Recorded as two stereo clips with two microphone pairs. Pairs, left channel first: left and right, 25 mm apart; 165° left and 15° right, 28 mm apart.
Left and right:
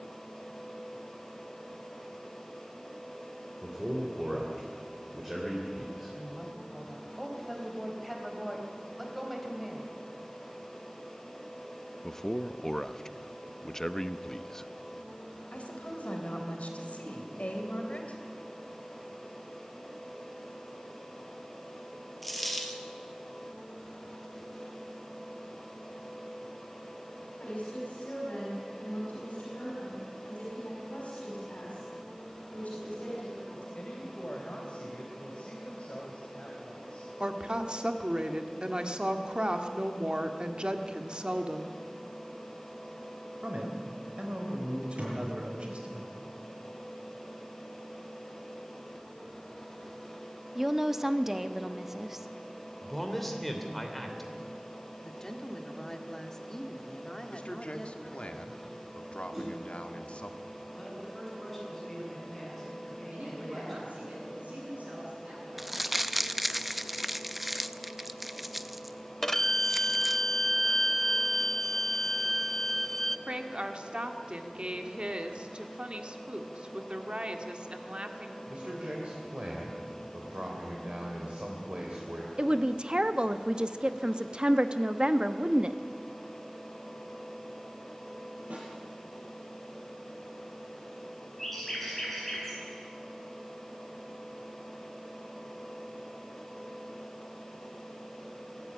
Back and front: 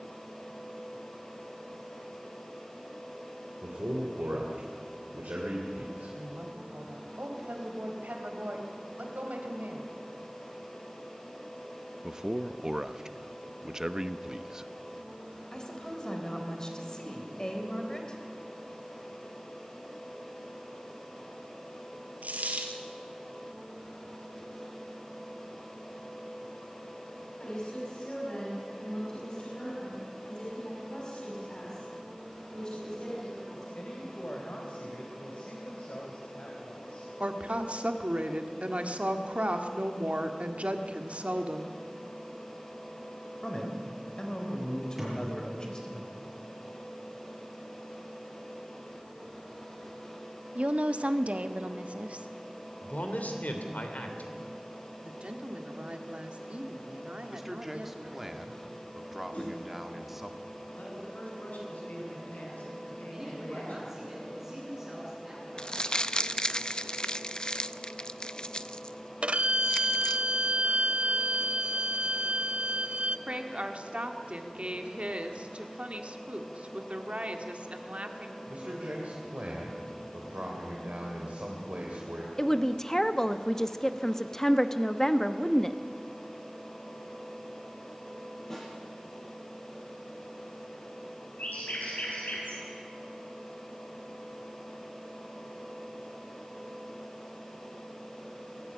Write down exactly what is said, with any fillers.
The total pour out, whichever you please. Oh, fellow boy, peddler boy, let go my command. Before or after, whichever you please. I suppose I'm not much to see, eh, Margaret? I stood still then and looked at Mister Dunham as if he had questions to ask, which it was difficult. Any who are not seated will seat themselves at once. Our paths separated, and I saw Kraft no more and Judkins seldom. From it, Emma moved to another of Tristan. You'll know some day, little missus. Upon this hint I acted. The gentleman arrived last evening, and I had Mister Jenks' plan of dropping him down in supper. Frank R. Stockton gave his to funny spooks with the riotous and laughing. Mister Jenks' plan of dropping him down in some place where... It would be terrible if we just skipped from September to November, wouldn't it?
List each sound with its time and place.
3.6 s a man speaking: 5° right, 3 m
6.1 s a woman speaking: straight ahead, 3.5 m
12.0 s a man speaking: 35° left, 0.7 m
15.5 s a woman speaking: 105° left, 3.5 m
22.2 s a dropped coin: straight ahead, 2 m
27.4 s a woman speaking: 105° left, 5.5 m
33.8 s a woman speaking: 135° left, 3 m
37.2 s a woman speaking: 45° right, 1.6 m
43.4 s a man speaking: 130° right, 4 m
45.0 s a thud: 95° right, 8 m
50.5 s a woman speaking: 15° right, 1.2 m
52.8 s a man speaking: 175° left, 3 m
55.0 s a woman speaking: 20° left, 1.9 m
57.3 s a man speaking: 65° left, 1.7 m
59.3 s a whoosh: 170° right, 9.5 m
60.8 s a man speaking: 170° left, 7 m
63.1 s a woman speaking: 90° right, 9.5 m
65.6 s crumpling: 175° right, 0.5 m
69.2 s a violin: 15° left, 0.7 m
73.3 s a woman speaking: 50° right, 1.8 m
78.5 s a man speaking: 55° right, 3 m
82.4 s a woman speaking: 125° right, 0.9 m
88.5 s a snare drum: 120° right, 7 m
91.4 s a bird: 170° left, 8.5 m